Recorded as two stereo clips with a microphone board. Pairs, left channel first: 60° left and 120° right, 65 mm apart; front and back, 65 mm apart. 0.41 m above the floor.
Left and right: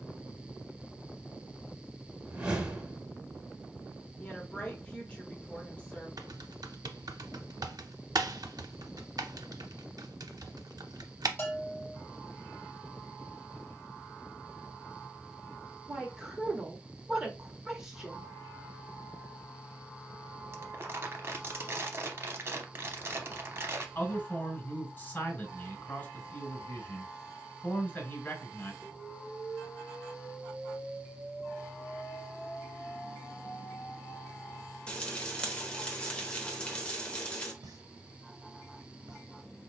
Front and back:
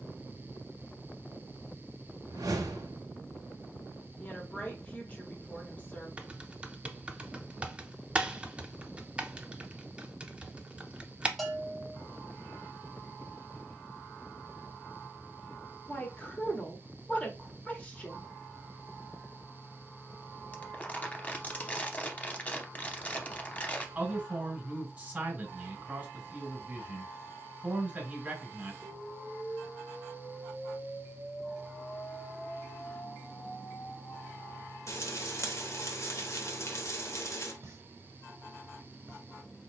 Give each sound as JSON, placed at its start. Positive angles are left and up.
{"t": 2.3, "sound": "a whoosh", "azimuth_deg": 170, "distance_m": 0.8}
{"t": 4.2, "sound": "a woman speaking", "azimuth_deg": 25, "distance_m": 1.1}
{"t": 6.2, "sound": "typing on a keyboard", "azimuth_deg": -110, "distance_m": 0.5}
{"t": 11.4, "sound": "a bell", "azimuth_deg": 85, "distance_m": 1.0}
{"t": 15.9, "sound": "a woman speaking", "azimuth_deg": -45, "distance_m": 0.9}
{"t": 20.5, "sound": "crumpling", "azimuth_deg": -70, "distance_m": 0.6}
{"t": 23.9, "sound": "a man speaking", "azimuth_deg": 115, "distance_m": 1.4}
{"t": 28.8, "sound": "an explosion", "azimuth_deg": 15, "distance_m": 1.4}
{"t": 34.9, "sound": "frying", "azimuth_deg": -5, "distance_m": 0.7}
{"t": 37.6, "sound": "a pop", "azimuth_deg": -135, "distance_m": 0.7}